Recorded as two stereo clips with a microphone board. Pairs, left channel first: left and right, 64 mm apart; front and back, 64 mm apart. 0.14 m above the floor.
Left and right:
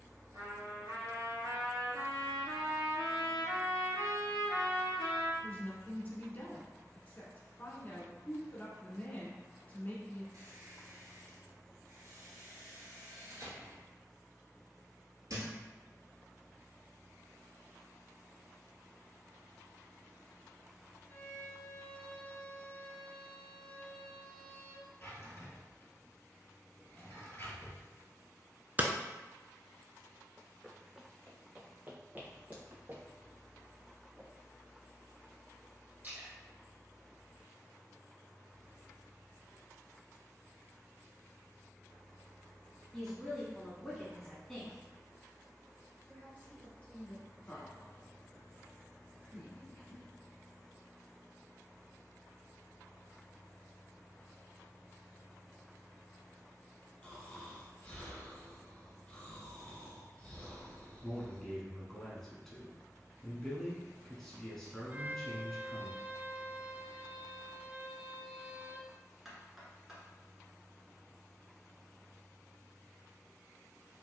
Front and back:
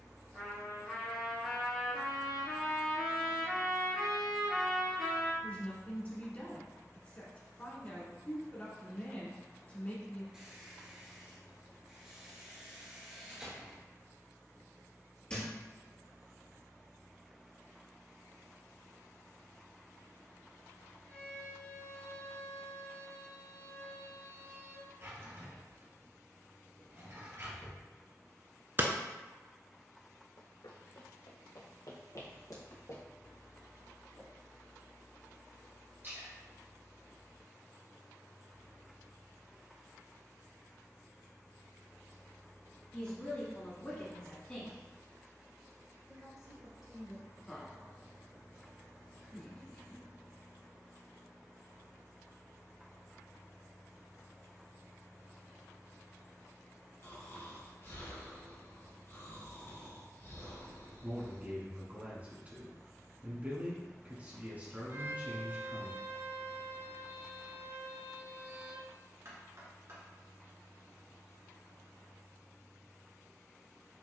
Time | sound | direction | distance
0.3 | a trumpet | 90° right | 1.3 m
5.4 | a woman speaking | 50° left | 1.2 m
10.3 | a squeak | 105° right | 1.3 m
15.3 | a thud | 70° right | 1.3 m
21.1 | a violin | 50° left | 1.7 m
25.0 | a drawer | 140° left | 1.6 m
28.8 | hammering | 140° right | 0.5 m
30.4 | running footsteps | 5° left | 0.6 m
36.0 | a splash | 140° right | 1.8 m
42.9 | a woman speaking | 25° left | 1.5 m
46.1 | a woman speaking | 115° left | 1.8 m
47.5 | laughter | 65° left | 1.1 m
57.0 | snoring | 25° left | 2.0 m
61.0 | a man speaking | 160° left | 1.3 m
64.9 | a violin | 145° right | 0.6 m
69.2 | knocking | 175° right | 1.4 m